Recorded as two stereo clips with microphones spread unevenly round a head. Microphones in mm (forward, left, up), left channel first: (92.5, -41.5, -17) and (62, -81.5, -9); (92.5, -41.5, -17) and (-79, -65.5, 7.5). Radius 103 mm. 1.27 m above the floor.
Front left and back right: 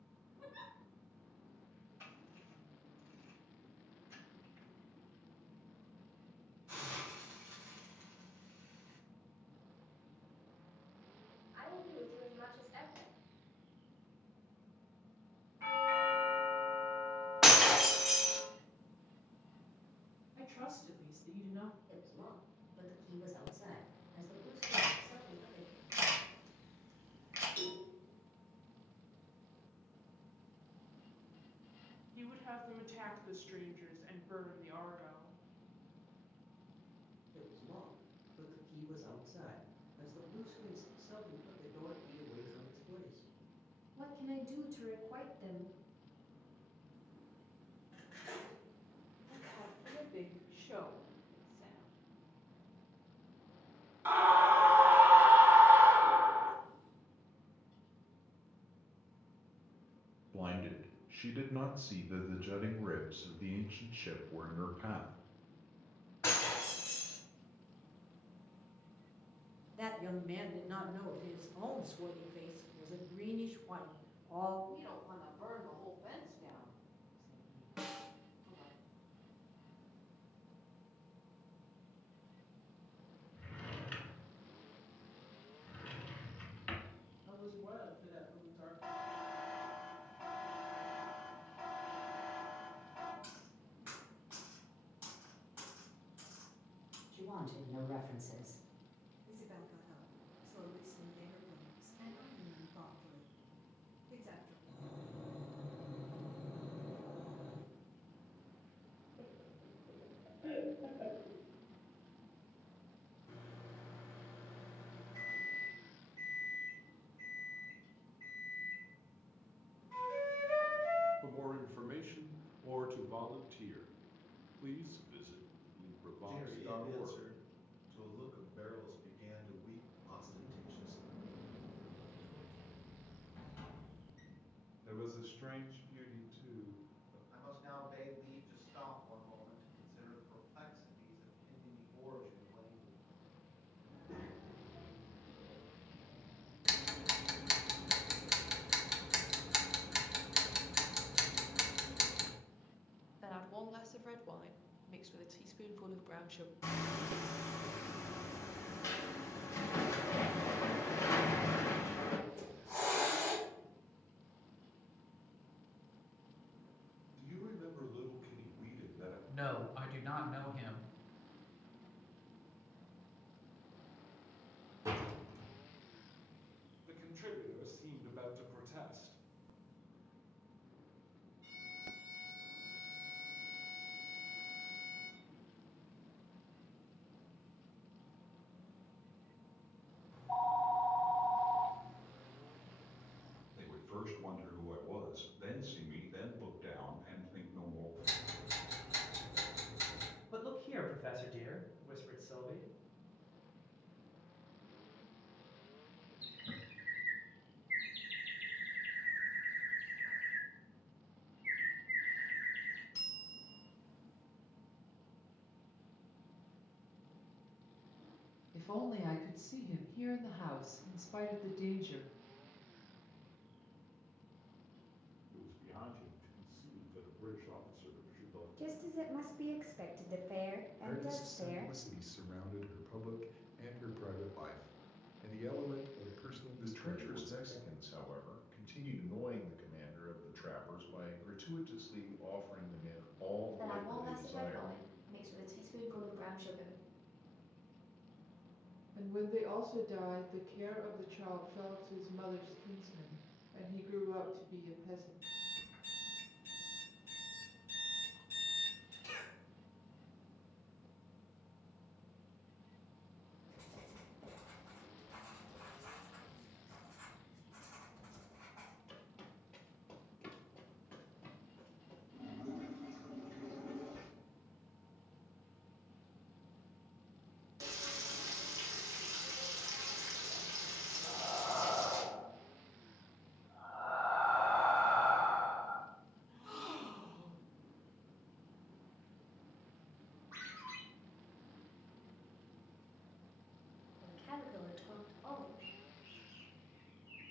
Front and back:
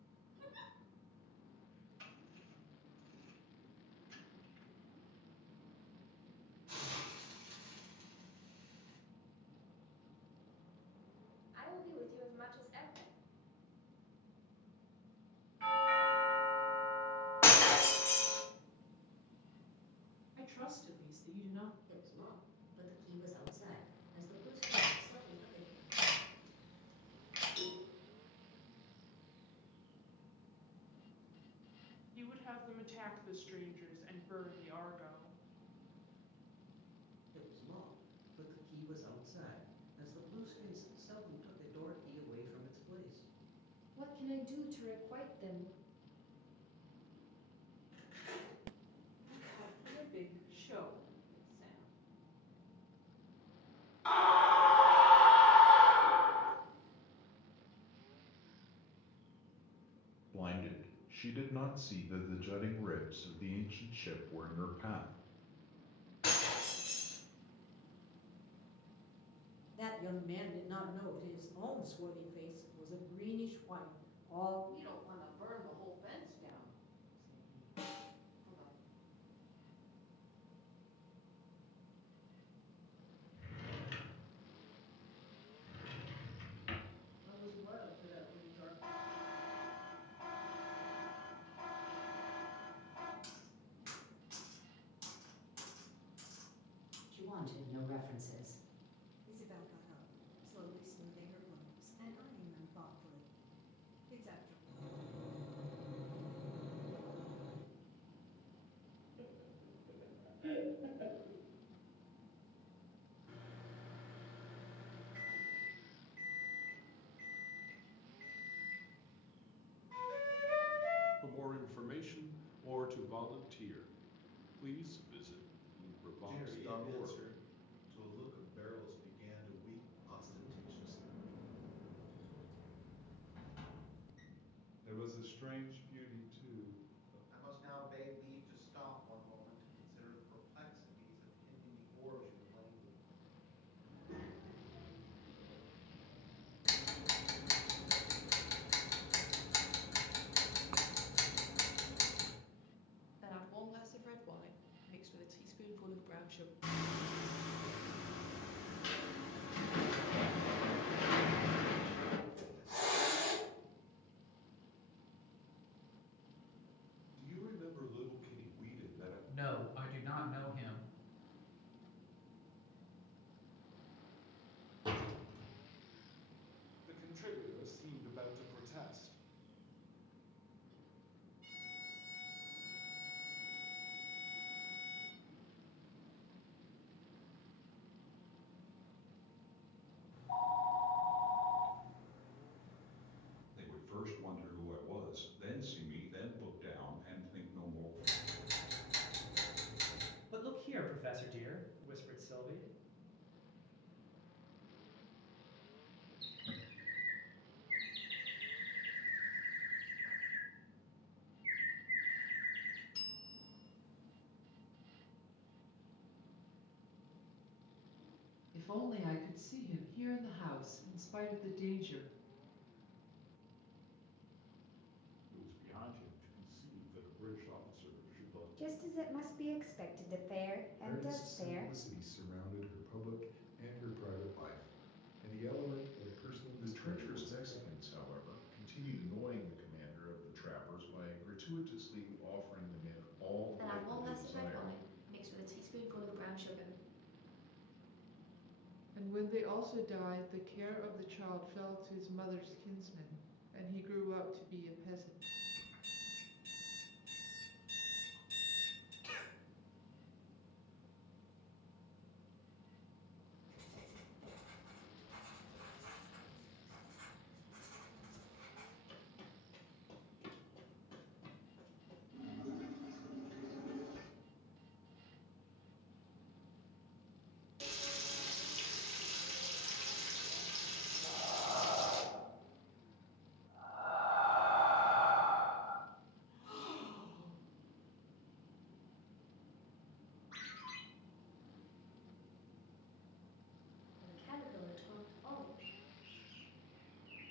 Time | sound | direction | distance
0.4 | a giggle | 170° left | 1.6 m
2.0 | a camera shutter | straight behind | 2.0 m
6.7 | a hiss | 170° left | 1.6 m
11.5 | a woman speaking | 145° right | 1.3 m
12.9 | a pop | 145° right | 1.1 m
15.6 | a doorbell | 170° right | 1.6 m
17.4 | breaking glass | 70° right | 0.6 m
20.4 | a woman speaking | 155° right | 1.2 m
21.9 | a woman speaking | straight behind | 1.6 m
24.6 | a camera shutter | 105° right | 1.0 m
27.6 | a cowbell | 10° left | 1.1 m
32.1 | a woman speaking | 90° right | 1.0 m
37.3 | a woman speaking | 170° left | 0.6 m
44.0 | a woman speaking | 125° right | 1.4 m
47.9 | cutlery clinking | 140° left | 1.1 m
49.2 | a woman speaking | 160° right | 1.9 m
54.0 | a scream | 75° right | 0.6 m
60.3 | a man speaking | 70° right | 0.5 m
66.2 | breaking glass | 55° left | 1.5 m
69.8 | a woman speaking | 55° right | 0.8 m
74.7 | a woman speaking | 175° right | 1.2 m
77.8 | a snare drum | 50° right | 0.6 m
83.3 | a drawer | 10° right | 1.2 m
87.2 | a woman speaking | 165° left | 1.4 m
88.8 | a buzzer | 40° right | 1.1 m
93.2 | a dropped coin | 170° right | 1.7 m
97.1 | a woman speaking | 170° right | 1.8 m
99.3 | a woman speaking | 110° right | 0.7 m
104.7 | breathing | 115° left | 0.7 m
109.2 | laughter | 150° left | 0.5 m
113.3 | a microwave | 105° left | 0.5 m
119.9 | a flute | 135° left | 1.2 m
121.2 | a man speaking | 75° right | 0.6 m
126.3 | a man speaking | 85° left | 0.9 m
129.9 | a sliding door | 95° left | 1.2 m
134.8 | a man speaking | 135° right | 1.6 m
137.3 | a man speaking | 150° right | 1.6 m
143.8 | a child speaking | 165° left | 1.1 m
146.7 | ticking | 40° right | 0.6 m
153.2 | a woman speaking | 30° right | 0.6 m
156.6 | hammering | 30° left | 0.6 m
162.3 | a hiss | 170° left | 1.7 m
167.2 | a man speaking | 110° right | 1.0 m
169.3 | a man speaking | 30° right | 1.3 m
174.8 | a door slam | 105° right | 0.8 m
176.9 | a man speaking | 95° right | 0.7 m
181.4 | a violin | 130° right | 0.9 m
190.1 | a phone ringing | 25° right | 0.9 m
193.6 | a man speaking | 150° right | 1.4 m
197.9 | ticking | 140° right | 1.8 m
200.3 | a man speaking | 130° left | 0.6 m
206.2 | a bird | 135° right | 0.5 m
212.9 | a bell | 55° left | 1.0 m
218.5 | a woman speaking | 35° left | 0.5 m
225.3 | a man speaking | 155° right | 0.6 m
228.6 | a woman speaking | 85° right | 0.5 m
230.8 | a man speaking | 35° right | 1.0 m
236.6 | a man speaking | 5° right | 0.9 m
243.6 | a woman speaking | 170° left | 0.7 m
248.9 | a woman speaking | 145° right | 0.6 m
255.2 | an alarm clock | 160° right | 1.6 m
259.0 | a cough | 85° left | 0.5 m
263.5 | writing | 170° right | 1.7 m
268.9 | footsteps | 40° right | 1.6 m
272.1 | a splash | 175° left | 1.8 m
277.6 | frying | 115° right | 0.7 m
281.0 | breathing | 135° left | 0.6 m
286.3 | a gasp | 45° right | 0.8 m
290.3 | a ringtone | 160° right | 1.9 m
294.0 | a woman speaking | 40° right | 0.9 m
295.6 | a bird | 135° right | 1.4 m